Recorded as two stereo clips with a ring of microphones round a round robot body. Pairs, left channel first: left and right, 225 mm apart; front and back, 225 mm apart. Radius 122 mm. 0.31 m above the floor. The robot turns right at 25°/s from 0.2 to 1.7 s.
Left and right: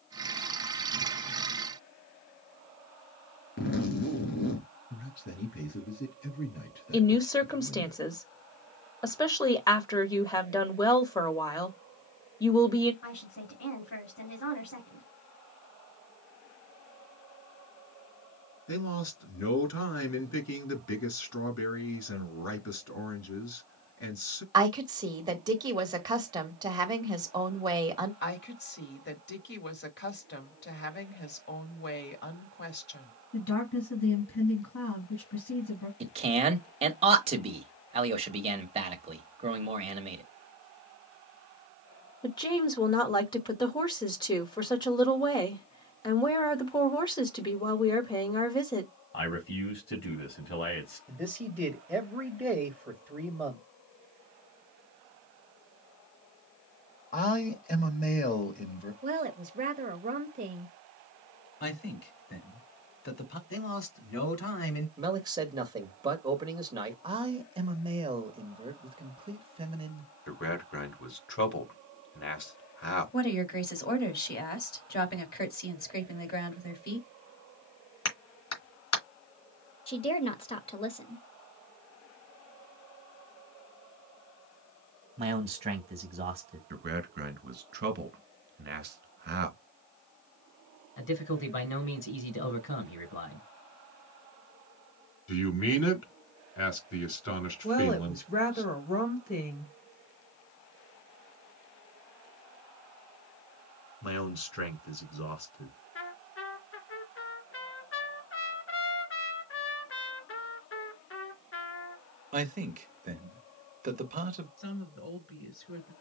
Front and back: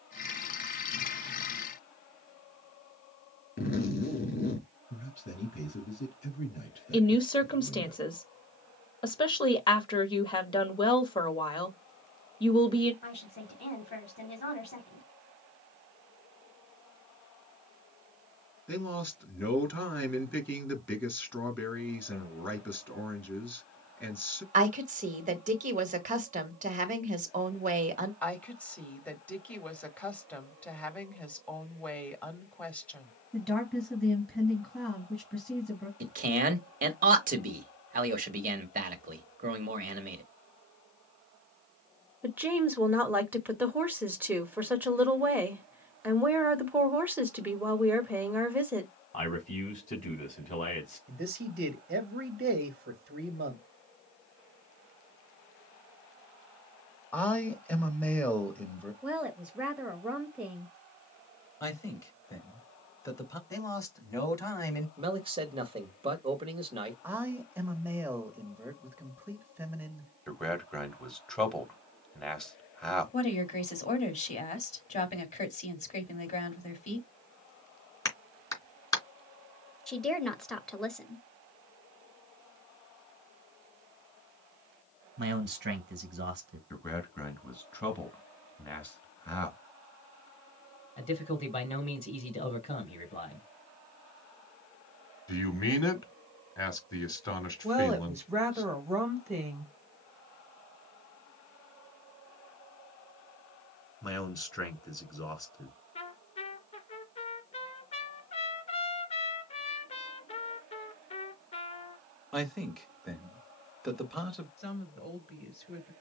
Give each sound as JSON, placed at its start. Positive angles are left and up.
{"t": 3.6, "sound": "a zipper", "azimuth_deg": 50, "distance_m": 3.0}
{"t": 4.9, "sound": "a man speaking", "azimuth_deg": 55, "distance_m": 3.5}
{"t": 6.9, "sound": "a woman speaking", "azimuth_deg": 40, "distance_m": 1.1}
{"t": 13.0, "sound": "a woman speaking", "azimuth_deg": 60, "distance_m": 3.0}
{"t": 18.7, "sound": "a man speaking", "azimuth_deg": 80, "distance_m": 3.0}
{"t": 24.5, "sound": "a woman speaking", "azimuth_deg": -150, "distance_m": 1.1}
{"t": 28.2, "sound": "a woman speaking", "azimuth_deg": 80, "distance_m": 1.4}
{"t": 33.3, "sound": "a woman speaking", "azimuth_deg": 90, "distance_m": 2.5}
{"t": 36.0, "sound": "a man speaking", "azimuth_deg": -145, "distance_m": 1.1}
{"t": 42.2, "sound": "a woman speaking", "azimuth_deg": 115, "distance_m": 1.2}
{"t": 49.1, "sound": "a man speaking", "azimuth_deg": 55, "distance_m": 2.5}
{"t": 51.1, "sound": "a man speaking", "azimuth_deg": -165, "distance_m": 1.2}
{"t": 57.1, "sound": "a man speaking", "azimuth_deg": 80, "distance_m": 1.6}
{"t": 59.0, "sound": "a woman speaking", "azimuth_deg": -100, "distance_m": 0.9}
{"t": 61.6, "sound": "a man speaking", "azimuth_deg": 75, "distance_m": 1.9}
{"t": 63.5, "sound": "a man speaking", "azimuth_deg": 75, "distance_m": 2.5}
{"t": 65.0, "sound": "a man speaking", "azimuth_deg": -145, "distance_m": 1.1}
{"t": 67.0, "sound": "a man speaking", "azimuth_deg": -110, "distance_m": 0.9}
{"t": 70.3, "sound": "a man speaking", "azimuth_deg": 85, "distance_m": 1.6}
{"t": 73.1, "sound": "a woman speaking", "azimuth_deg": 55, "distance_m": 2.0}
{"t": 78.0, "sound": "a clap", "azimuth_deg": 75, "distance_m": 3.0}
{"t": 79.9, "sound": "a woman speaking", "azimuth_deg": 85, "distance_m": 1.2}
{"t": 85.2, "sound": "a man speaking", "azimuth_deg": -150, "distance_m": 1.7}
{"t": 86.7, "sound": "a man speaking", "azimuth_deg": -80, "distance_m": 1.9}
{"t": 91.0, "sound": "a man speaking", "azimuth_deg": 65, "distance_m": 3.5}
{"t": 95.3, "sound": "a man speaking", "azimuth_deg": 75, "distance_m": 2.5}
{"t": 97.6, "sound": "a woman speaking", "azimuth_deg": 110, "distance_m": 1.6}
{"t": 104.0, "sound": "a man speaking", "azimuth_deg": 75, "distance_m": 3.5}
{"t": 106.0, "sound": "a trumpet", "azimuth_deg": 65, "distance_m": 2.5}
{"t": 112.3, "sound": "a man speaking", "azimuth_deg": -90, "distance_m": 1.0}
{"t": 114.6, "sound": "a woman speaking", "azimuth_deg": 60, "distance_m": 4.0}